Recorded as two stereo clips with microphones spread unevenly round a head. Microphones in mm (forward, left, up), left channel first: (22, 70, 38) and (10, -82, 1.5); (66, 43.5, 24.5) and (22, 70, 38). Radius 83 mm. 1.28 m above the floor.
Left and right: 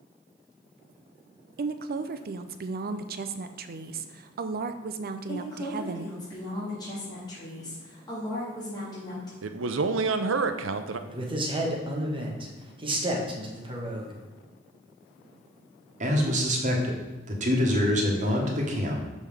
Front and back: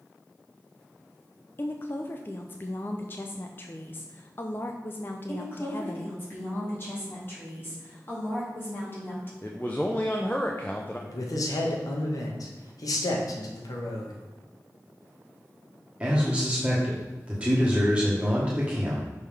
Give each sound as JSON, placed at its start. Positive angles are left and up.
{"t": 1.6, "sound": "a woman speaking", "azimuth_deg": -80, "distance_m": 0.5}
{"t": 5.3, "sound": "a woman speaking", "azimuth_deg": 15, "distance_m": 2.5}
{"t": 9.4, "sound": "a man speaking", "azimuth_deg": -110, "distance_m": 0.5}
{"t": 11.1, "sound": "a man speaking", "azimuth_deg": -35, "distance_m": 1.3}
{"t": 16.0, "sound": "a man speaking", "azimuth_deg": -130, "distance_m": 1.2}